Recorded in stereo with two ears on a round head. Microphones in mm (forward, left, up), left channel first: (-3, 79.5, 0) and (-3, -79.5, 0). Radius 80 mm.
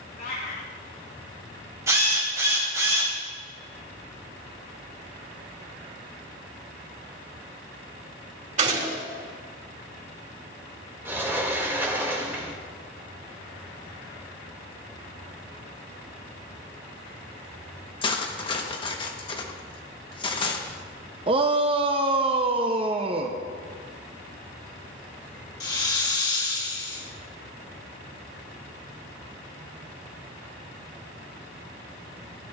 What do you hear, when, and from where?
0.2 s a cat meowing: 55° left (ahead or behind), 2.5 m
1.9 s a drill: 15° right (ahead or behind), 4 m
8.6 s a gunshot: 45° right (ahead or behind), 2.5 m
11.1 s a sliding door: 15° right (ahead or behind), 1.7 m
18.0 s cutlery clinking: 30° left (ahead or behind), 0.9 m
21.3 s a shout: 30° right (ahead or behind), 0.6 m
25.6 s a hiss: 25° left (ahead or behind), 1.6 m